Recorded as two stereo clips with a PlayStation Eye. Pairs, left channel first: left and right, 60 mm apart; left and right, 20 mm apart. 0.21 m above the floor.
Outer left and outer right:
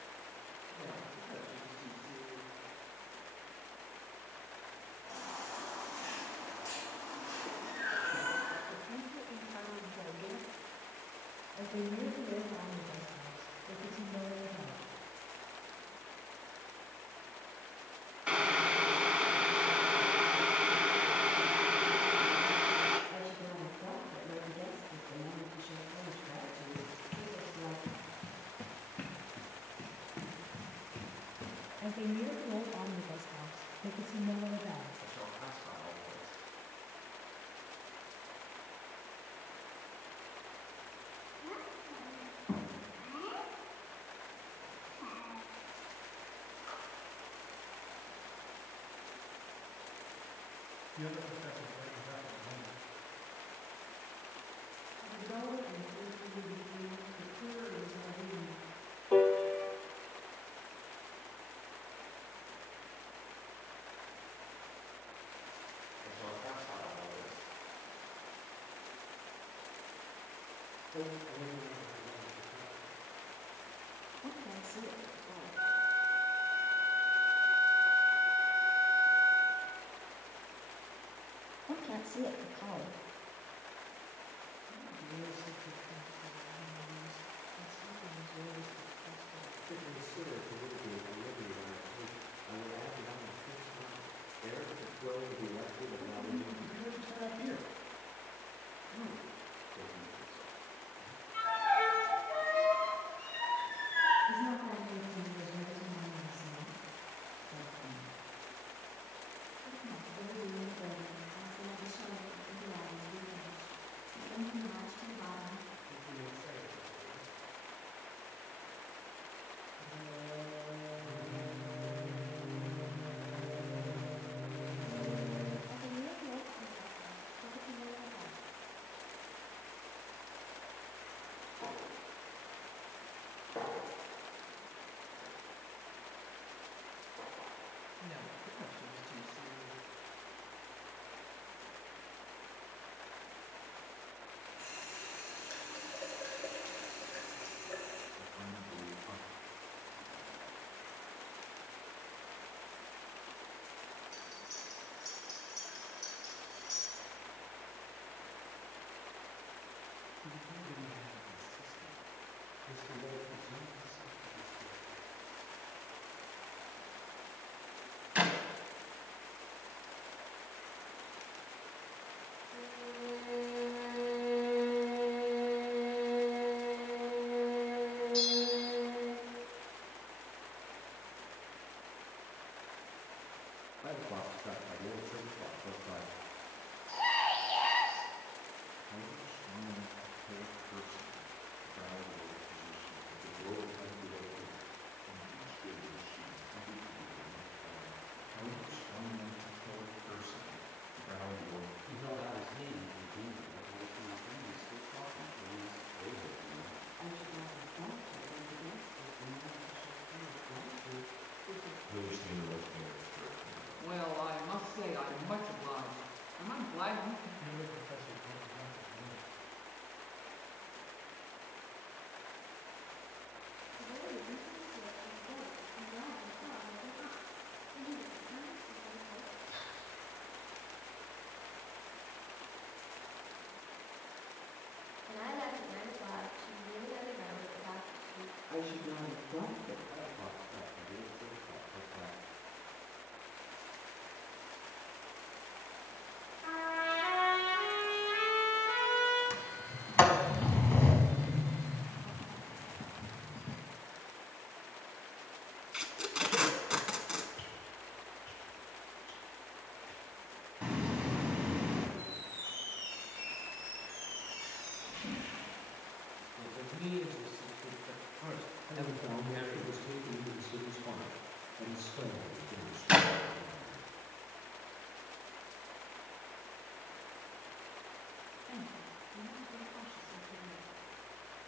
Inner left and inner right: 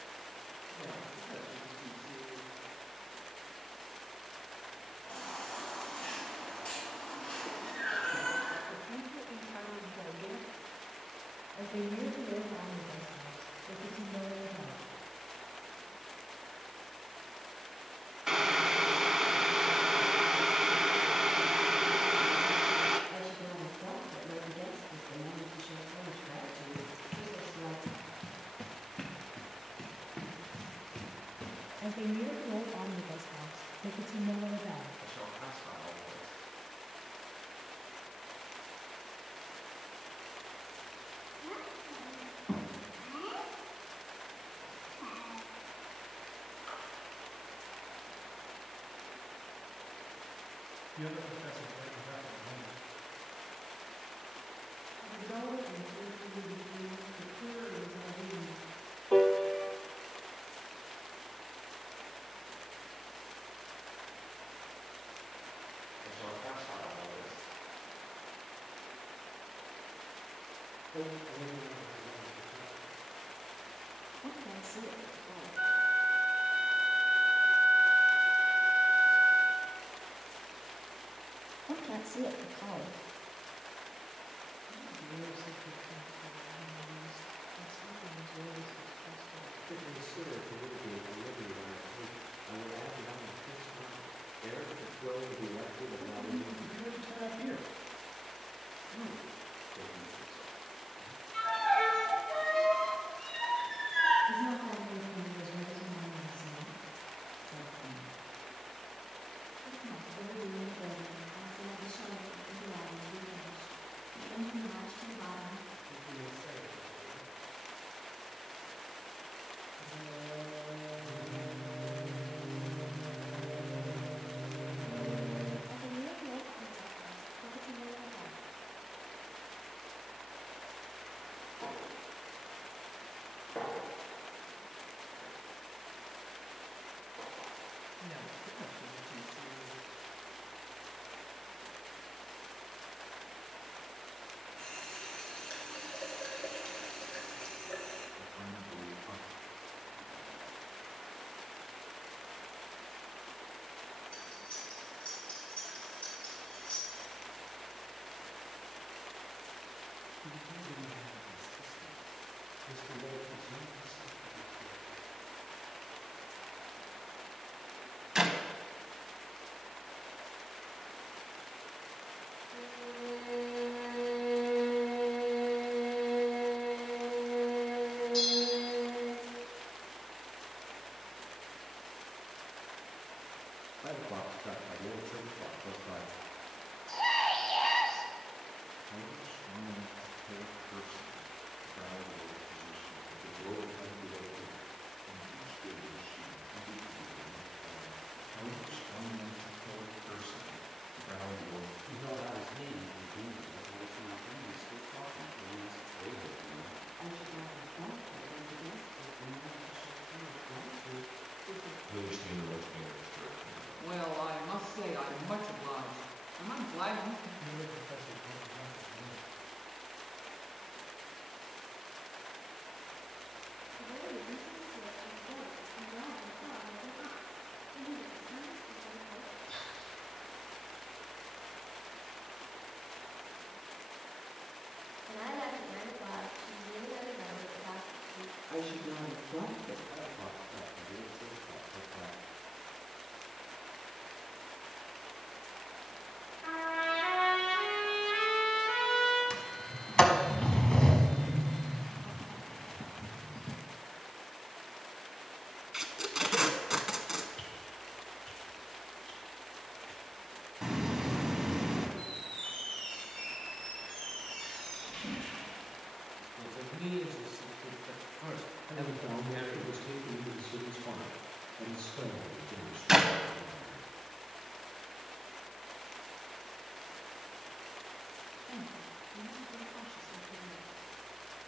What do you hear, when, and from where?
0.7 s a woman speaking: 60° left (ahead or behind), 4.5 m
5.1 s a baby crying: 75° left (ahead or behind), 3.5 m
8.7 s a woman speaking: 25° left (ahead or behind), 1.0 m
11.6 s a woman speaking: 65° left (ahead or behind), 3.5 m
18.3 s boiling: 20° right (ahead or behind), 0.6 m
23.1 s a woman speaking: 40° left (ahead or behind), 3 m
26.8 s running footsteps: 10° right (ahead or behind), 0.7 m; by 31.5 s 50° left (ahead or behind), 2.5 m
31.8 s a woman speaking: 10° right (ahead or behind), 1.1 m
35.0 s a man speaking: 60° left (ahead or behind), 2 m
41.4 s a child speaking: 30° left (ahead or behind), 1.5 m
46.7 s a splash: 65° left (ahead or behind), 3 m
51.0 s a man speaking: 35° left (ahead or behind), 2.5 m
55.0 s a woman speaking: 65° left (ahead or behind), 2.5 m
59.1 s a piano: 20° left (ahead or behind), 0.8 m
66.0 s a man speaking: 65° left (ahead or behind), 4.5 m
70.9 s a man speaking: 65° left (ahead or behind), 4 m
74.2 s a woman speaking: 20° left (ahead or behind), 1.7 m
75.6 s a flute: 80° right, 0.5 m
81.7 s a woman speaking: 15° left (ahead or behind), 1.1 m
84.7 s a woman speaking: 60° left (ahead or behind), 3 m
89.6 s a man speaking: 55° left (ahead or behind), 3 m
96.0 s a man speaking: 20° left (ahead or behind), 1.4 m
98.8 s a man speaking: 25° left (ahead or behind), 2 m
101.3 s a violin: 35° left (ahead or behind), 2 m
104.3 s a woman speaking: 70° left (ahead or behind), 4 m
109.7 s a woman speaking: 55° left (ahead or behind), 2.5 m
115.8 s a man speaking: 40° left (ahead or behind), 2.0 m
119.8 s singing: 70° left (ahead or behind), 3 m
125.7 s a woman speaking: 25° left (ahead or behind), 1.0 m
131.6 s a clink: 70° left (ahead or behind), 2.5 m
138.0 s a woman speaking: centre (ahead or behind), 1.3 m
144.6 s a running tap: 45° left (ahead or behind), 1.7 m
148.2 s a man speaking: 20° right (ahead or behind), 2.0 m
154.1 s cutlery clinking: 75° left (ahead or behind), 3 m
160.2 s a man speaking: centre (ahead or behind), 1.0 m
162.7 s a man speaking: 50° left (ahead or behind), 3.5 m
168.2 s a clap: 30° right (ahead or behind), 0.9 m
172.5 s a violin: 30° left (ahead or behind), 1.2 m
178.1 s a bell: 15° left (ahead or behind), 1.1 m
183.8 s a man speaking: 45° left (ahead or behind), 2.5 m
186.9 s a scream: 25° left (ahead or behind), 1.2 m
188.7 s a man speaking: 45° left (ahead or behind), 2.5 m
193.1 s a man speaking: 65° left (ahead or behind), 4 m
198.1 s a man speaking: 60° left (ahead or behind), 2.5 m
201.9 s a man speaking: 20° right (ahead or behind), 2.5 m
207.0 s a woman speaking: 35° right (ahead or behind), 1.5 m
211.9 s a man speaking: 45° right (ahead or behind), 1.6 m
213.8 s a woman speaking: 20° left (ahead or behind), 1.7 m
217.4 s a man speaking: 10° left (ahead or behind), 1.2 m
223.8 s a woman speaking: 60° left (ahead or behind), 3 m
229.5 s whispering: 60° left (ahead or behind), 3.5 m
235.1 s a woman speaking: 20° right (ahead or behind), 2.0 m
238.5 s a woman speaking: 40° left (ahead or behind), 2 m
239.9 s a man speaking: 35° right (ahead or behind), 1.7 m
246.4 s a trumpet: 60° left (ahead or behind), 3.5 m
249.3 s a sliding door: 40° left (ahead or behind), 0.7 m
255.7 s tape being pulled: 15° right (ahead or behind), 0.7 m
257.4 s a whoosh: 50° left (ahead or behind), 3 m
260.6 s a hiss: 25° right (ahead or behind), 1.3 m
262.0 s a squeak: 75° left (ahead or behind), 4.5 m
266.2 s a man speaking: 25° right (ahead or behind), 1.1 m
268.7 s a man speaking: 70° left (ahead or behind), 3 m
272.9 s a clap: 25° right (ahead or behind), 0.8 m
278.5 s a woman speaking: 30° left (ahead or behind), 1.8 m